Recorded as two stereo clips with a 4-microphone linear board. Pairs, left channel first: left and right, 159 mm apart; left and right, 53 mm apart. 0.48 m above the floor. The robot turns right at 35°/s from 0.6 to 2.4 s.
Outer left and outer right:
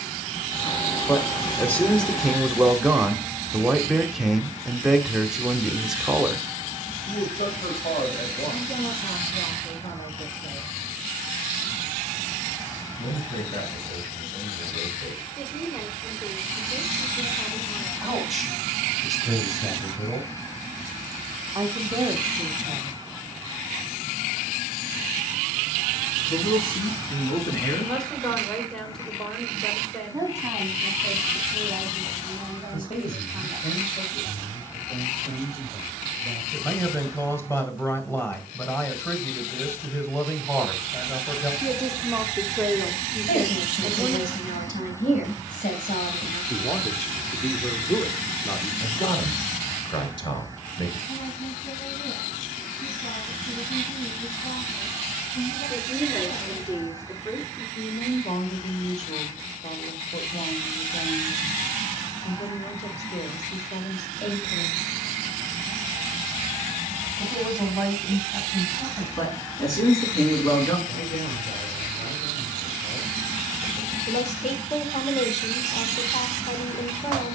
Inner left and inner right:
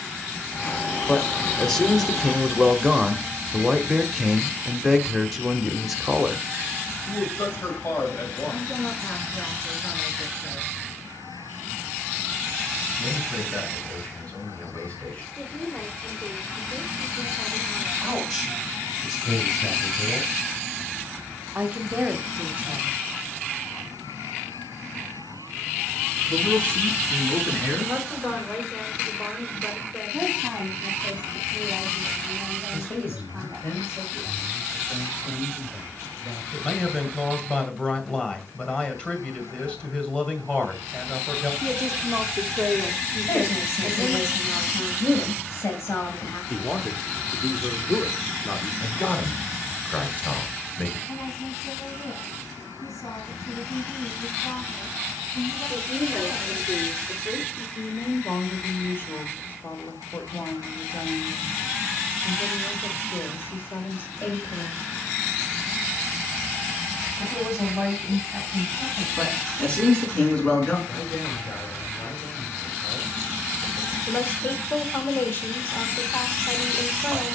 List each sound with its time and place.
1.1 s a man speaking: 140° left, 0.9 m; by 6.5 s 175° right, 0.9 m
7.0 s a man speaking: 65° left (ahead or behind), 3 m
8.5 s a woman speaking: 45° left (ahead or behind), 4.5 m
13.0 s a man speaking: 30° left (ahead or behind), 5.5 m
15.4 s a woman speaking: 30° left (ahead or behind), 1.7 m
18.0 s a man speaking: centre (ahead or behind), 3.5 m
21.6 s a woman speaking: 30° right (ahead or behind), 0.7 m
26.3 s a man speaking: 25° left (ahead or behind), 5 m
27.8 s a woman speaking: 5° left (ahead or behind), 2 m
30.1 s a woman speaking: 25° right (ahead or behind), 4 m
32.7 s a man speaking: 50° left (ahead or behind), 2.5 m
36.5 s a man speaking: 15° left (ahead or behind), 2 m
41.6 s a woman speaking: 5° left (ahead or behind), 0.9 m
43.3 s a woman speaking: 65° left (ahead or behind), 3 m
46.5 s a man speaking: 20° left (ahead or behind), 0.8 m
48.8 s a man speaking: 35° left (ahead or behind), 1.9 m
51.1 s a woman speaking: 75° left (ahead or behind), 3 m
55.7 s a woman speaking: 20° left (ahead or behind), 6 m
57.8 s a woman speaking: 50° left (ahead or behind), 1.7 m
64.2 s a woman speaking: 65° left (ahead or behind), 2.5 m
67.2 s a woman speaking: 5° right (ahead or behind), 3.5 m
69.2 s a man speaking: 20° left (ahead or behind), 5.5 m
70.9 s a man speaking: 75° left (ahead or behind), 4.5 m
74.1 s a woman speaking: 45° left (ahead or behind), 1.6 m